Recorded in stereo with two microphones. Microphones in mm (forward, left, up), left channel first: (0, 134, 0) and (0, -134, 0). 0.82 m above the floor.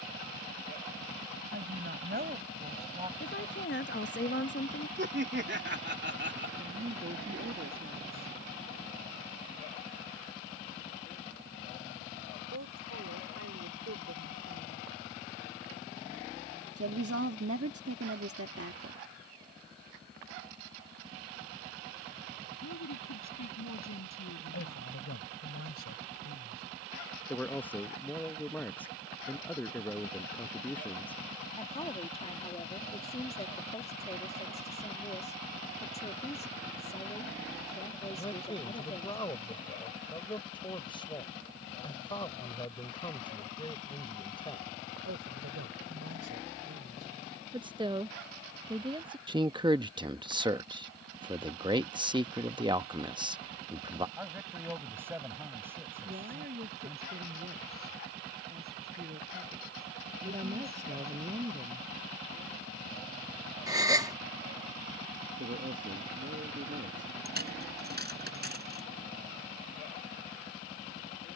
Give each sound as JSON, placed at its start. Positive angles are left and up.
{"t": 1.5, "sound": "a woman speaking", "side_deg": -50}
{"t": 3.2, "sound": "a woman speaking", "side_deg": 40}
{"t": 5.0, "sound": "laughter", "side_deg": -40}
{"t": 6.6, "sound": "a woman speaking", "side_deg": -50}
{"t": 12.5, "sound": "a woman speaking", "side_deg": -75}
{"t": 16.8, "sound": "a woman speaking", "side_deg": -60}
{"t": 22.6, "sound": "a woman speaking", "side_deg": 85}
{"t": 24.5, "sound": "a man speaking", "side_deg": 60}
{"t": 27.3, "sound": "a man speaking", "side_deg": 5}
{"t": 31.6, "sound": "a woman speaking", "side_deg": 20}
{"t": 38.2, "sound": "a man speaking", "side_deg": 20}
{"t": 45.0, "sound": "a man speaking", "side_deg": -60}
{"t": 47.5, "sound": "a woman speaking", "side_deg": -15}
{"t": 49.3, "sound": "a man speaking", "side_deg": -15}
{"t": 54.2, "sound": "a man speaking", "side_deg": -10}
{"t": 56.0, "sound": "a woman speaking", "side_deg": -35}
{"t": 60.2, "sound": "a woman speaking", "side_deg": -25}
{"t": 63.7, "sound": "a gasp", "side_deg": -15}
{"t": 65.4, "sound": "a man speaking", "side_deg": -40}
{"t": 67.2, "sound": "a dropped coin", "side_deg": -40}